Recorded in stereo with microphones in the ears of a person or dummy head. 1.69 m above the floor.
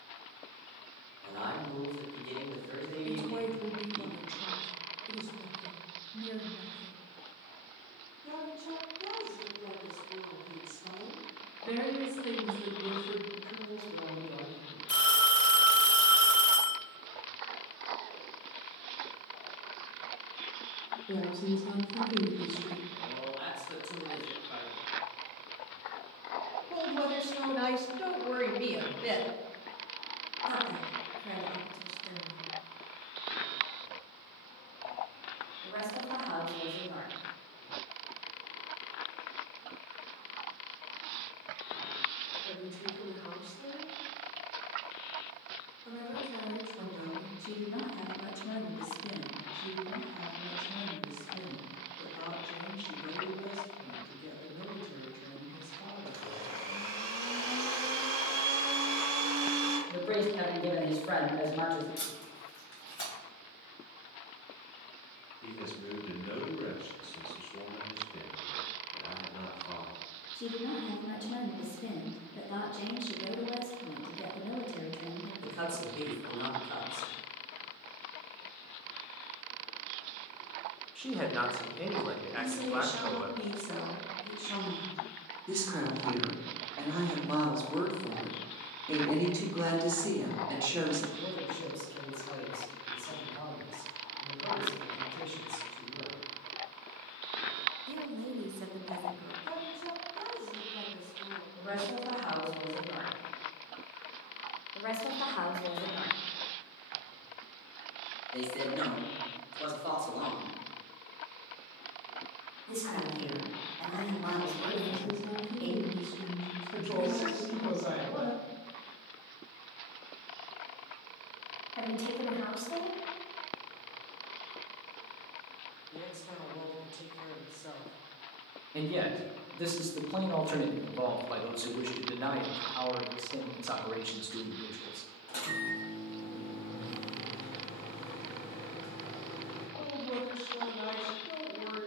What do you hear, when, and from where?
1.2 s a man speaking: 30° right (ahead or behind), 1.5 m
3.0 s a woman speaking: 10° left (ahead or behind), 0.7 m
8.2 s a woman speaking: 35° right (ahead or behind), 1.8 m
11.6 s a woman speaking: 10° right (ahead or behind), 0.7 m
13.3 s a woman speaking: 55° right (ahead or behind), 0.7 m
14.9 s a phone ringing: 25° left (ahead or behind), 1.0 m
21.1 s a woman speaking: 30° left (ahead or behind), 0.8 m
22.9 s a man speaking: 5° right (ahead or behind), 1.2 m
26.7 s a woman speaking: 5° right (ahead or behind), 0.6 m
30.5 s a woman speaking: 45° right (ahead or behind), 1.1 m
35.6 s a woman speaking: 35° right (ahead or behind), 1.6 m
42.4 s a woman speaking: 5° right (ahead or behind), 1.5 m
45.9 s a woman speaking: 35° right (ahead or behind), 1.3 m
47.4 s a woman speaking: 55° left (ahead or behind), 0.9 m
49.5 s a woman speaking: 25° right (ahead or behind), 1.5 m
56.0 s a blender: 20° right (ahead or behind), 1.5 m
59.9 s a man speaking: 5° left (ahead or behind), 1.4 m
62.0 s tape being pulled: 20° left (ahead or behind), 1.2 m
65.4 s a man speaking: 35° left (ahead or behind), 1.4 m
70.3 s a woman speaking: 45° left (ahead or behind), 1.1 m
75.4 s a man speaking: 45° right (ahead or behind), 1.2 m
81.0 s a man speaking: 5° right (ahead or behind), 0.6 m
82.3 s a woman speaking: 15° left (ahead or behind), 1.2 m
85.5 s a woman speaking: 15° right (ahead or behind), 1.1 m
91.2 s a man speaking: 15° left (ahead or behind), 1.7 m
97.9 s a woman speaking: 65° right (ahead or behind), 0.5 m
99.4 s a woman speaking: 35° right (ahead or behind), 2.0 m
101.5 s a woman speaking: 10° left (ahead or behind), 1.6 m
104.8 s a woman speaking: 55° left (ahead or behind), 0.7 m
108.3 s a man speaking: 10° right (ahead or behind), 1.4 m
112.7 s a woman speaking: 25° right (ahead or behind), 1.7 m
114.7 s a woman speaking: 25° left (ahead or behind), 1.2 m
116.7 s a woman speaking: 10° right (ahead or behind), 0.8 m
121.8 s a woman speaking: 25° left (ahead or behind), 1.5 m
125.9 s a man speaking: 20° left (ahead or behind), 0.7 m
128.7 s a man speaking: 20° right (ahead or behind), 0.7 m
135.3 s a microwave: 40° left (ahead or behind), 1.0 m
139.8 s a woman speaking: 30° left (ahead or behind), 1.0 m